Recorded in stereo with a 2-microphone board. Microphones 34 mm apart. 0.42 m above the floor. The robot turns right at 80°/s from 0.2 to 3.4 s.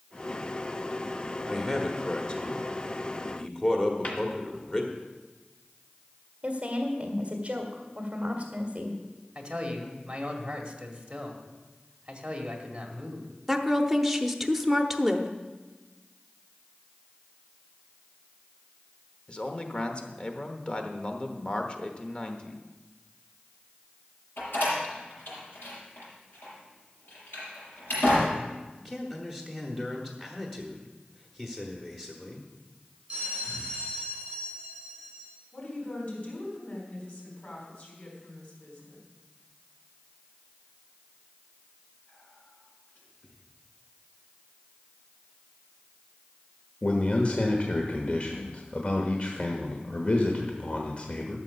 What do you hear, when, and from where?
1.4 s a man speaking: 10° right (ahead or behind), 1.6 m; by 4.9 s 25° left (ahead or behind), 1.6 m
4.0 s a cupboard door: 50° left (ahead or behind), 2 m
6.4 s a woman speaking: 30° right (ahead or behind), 1.7 m
9.3 s a man speaking: 30° right (ahead or behind), 1.8 m
13.5 s a woman speaking: centre (ahead or behind), 0.8 m
19.3 s a man speaking: 30° left (ahead or behind), 1.0 m
24.4 s a door slam: 85° left, 6 m
28.8 s a man speaking: 15° left (ahead or behind), 1.3 m
33.1 s a bell: 30° right (ahead or behind), 5 m
35.5 s a woman speaking: 50° left (ahead or behind), 4 m
42.1 s whispering: 75° left (ahead or behind), 4 m
46.8 s a man speaking: 40° left (ahead or behind), 1.1 m